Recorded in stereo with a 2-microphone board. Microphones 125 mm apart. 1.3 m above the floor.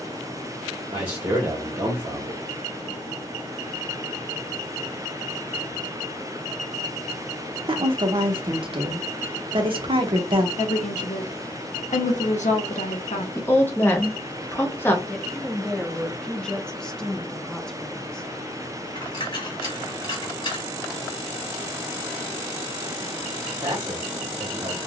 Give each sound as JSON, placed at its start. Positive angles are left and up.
{"t": 0.9, "sound": "a man speaking", "side_deg": -40, "distance_m": 0.9}
{"t": 7.7, "sound": "a woman speaking", "side_deg": -45, "distance_m": 0.7}
{"t": 10.6, "sound": "a woman speaking", "side_deg": 70, "distance_m": 0.6}
{"t": 13.3, "sound": "a woman speaking", "side_deg": 15, "distance_m": 0.8}
{"t": 15.1, "sound": "a woman speaking", "side_deg": 5, "distance_m": 0.7}
{"t": 18.9, "sound": "a dropped coin", "side_deg": 40, "distance_m": 1.3}
{"t": 23.6, "sound": "a man speaking", "side_deg": -40, "distance_m": 1.1}